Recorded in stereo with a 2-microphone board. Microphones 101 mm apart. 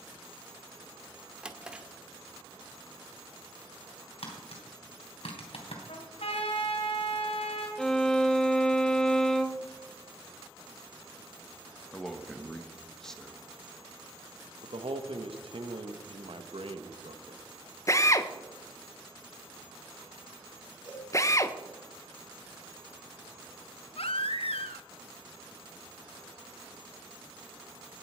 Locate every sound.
1.4 s a drawer: 10° right (ahead or behind), 1.0 m
4.2 s tapping: 70° left (ahead or behind), 3 m
5.9 s a trumpet: 80° left, 2 m
7.8 s a violin: 5° left (ahead or behind), 0.7 m
11.9 s a man speaking: 5° left (ahead or behind), 1.3 m
14.6 s a man speaking: 65° right (ahead or behind), 1.1 m
17.9 s a drill: 30° left (ahead or behind), 0.7 m
20.9 s a cowbell: 55° left (ahead or behind), 8 m
24.0 s a baby crying: 70° left (ahead or behind), 0.9 m